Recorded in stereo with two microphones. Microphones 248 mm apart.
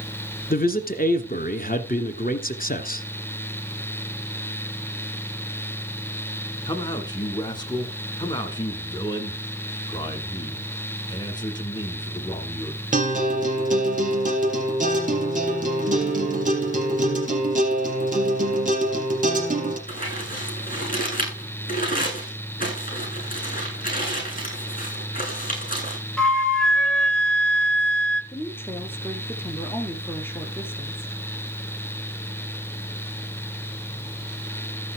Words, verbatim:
The visit to Avebury had been a great success. "Come out, you rascal! Come out, you villain!" cried he. "Answer to me for the wrong you have..." The timber only for a short distance.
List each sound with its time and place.
0.5 s a man speaking: 35° left (ahead or behind), 1.6 m
6.7 s a man speaking: 20° left (ahead or behind), 1.7 m
12.9 s a guitar: 30° right (ahead or behind), 3.5 m
19.9 s crumpling: 35° left (ahead or behind), 9.5 m
26.2 s a flute: 5° left (ahead or behind), 1.7 m
28.3 s a woman speaking: 10° left (ahead or behind), 2.5 m